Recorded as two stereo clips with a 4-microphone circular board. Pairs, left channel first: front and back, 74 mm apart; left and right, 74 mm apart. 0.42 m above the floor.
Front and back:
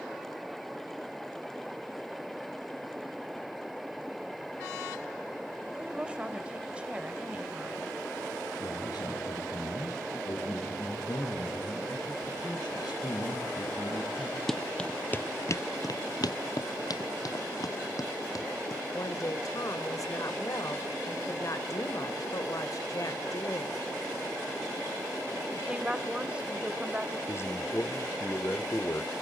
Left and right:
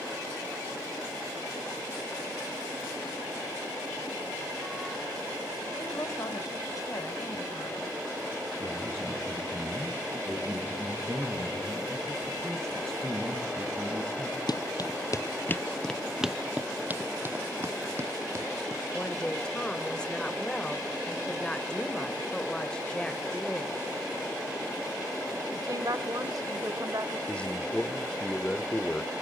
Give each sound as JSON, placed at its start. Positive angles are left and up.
{"t": 5.8, "sound": "a woman speaking", "azimuth_deg": 105, "distance_m": 2.0}
{"t": 8.6, "sound": "a man speaking", "azimuth_deg": -35, "distance_m": 6.0}
{"t": 14.5, "sound": "running footsteps", "azimuth_deg": 85, "distance_m": 0.8}
{"t": 18.9, "sound": "a woman speaking", "azimuth_deg": 15, "distance_m": 2.0}
{"t": 25.5, "sound": "a woman speaking", "azimuth_deg": -110, "distance_m": 1.3}
{"t": 27.3, "sound": "a man speaking", "azimuth_deg": 25, "distance_m": 1.2}